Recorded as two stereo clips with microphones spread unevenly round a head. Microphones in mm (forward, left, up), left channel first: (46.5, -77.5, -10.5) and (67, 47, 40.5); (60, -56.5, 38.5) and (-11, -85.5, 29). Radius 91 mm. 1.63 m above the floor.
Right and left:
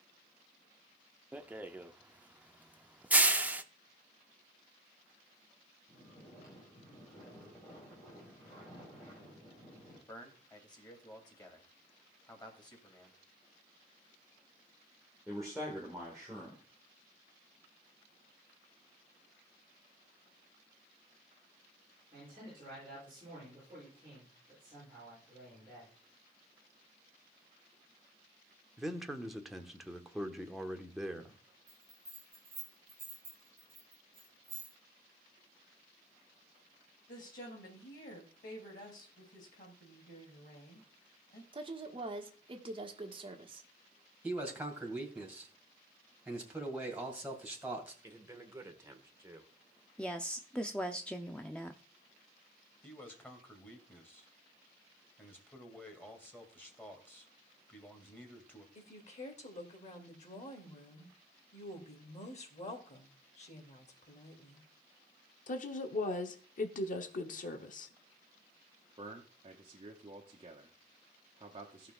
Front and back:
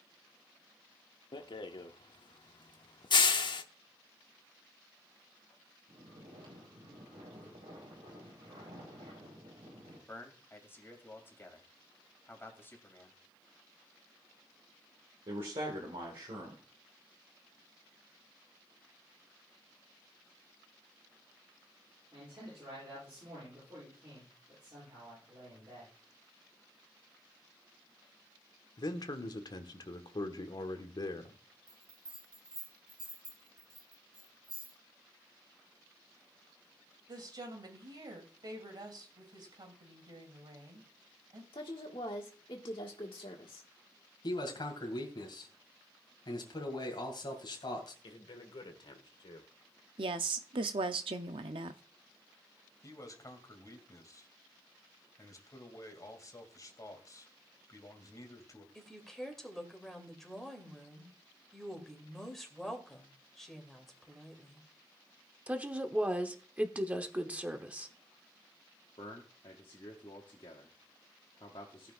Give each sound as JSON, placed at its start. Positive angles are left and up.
{"t": 1.3, "sound": "a rattle", "azimuth_deg": 0, "distance_m": 0.7}
{"t": 5.9, "sound": "snoring", "azimuth_deg": 180, "distance_m": 4.5}
{"t": 10.1, "sound": "a man speaking", "azimuth_deg": -40, "distance_m": 3.0}
{"t": 15.3, "sound": "a man speaking", "azimuth_deg": 165, "distance_m": 1.6}
{"t": 22.1, "sound": "a man speaking", "azimuth_deg": 145, "distance_m": 8.0}
{"t": 28.8, "sound": "a man speaking", "azimuth_deg": -5, "distance_m": 1.3}
{"t": 31.7, "sound": "a bell", "azimuth_deg": 145, "distance_m": 1.8}
{"t": 37.1, "sound": "a woman speaking", "azimuth_deg": -135, "distance_m": 3.0}
{"t": 41.5, "sound": "a woman speaking", "azimuth_deg": 45, "distance_m": 1.5}
{"t": 44.2, "sound": "a man speaking", "azimuth_deg": 0, "distance_m": 2.0}
{"t": 48.0, "sound": "a man speaking", "azimuth_deg": 15, "distance_m": 1.7}
{"t": 50.0, "sound": "a woman speaking", "azimuth_deg": 175, "distance_m": 0.5}
{"t": 52.8, "sound": "a man speaking", "azimuth_deg": -20, "distance_m": 2.5}
{"t": 58.8, "sound": "a woman speaking", "azimuth_deg": -65, "distance_m": 2.5}
{"t": 65.5, "sound": "a woman speaking", "azimuth_deg": -85, "distance_m": 0.9}
{"t": 69.0, "sound": "a man speaking", "azimuth_deg": 55, "distance_m": 1.1}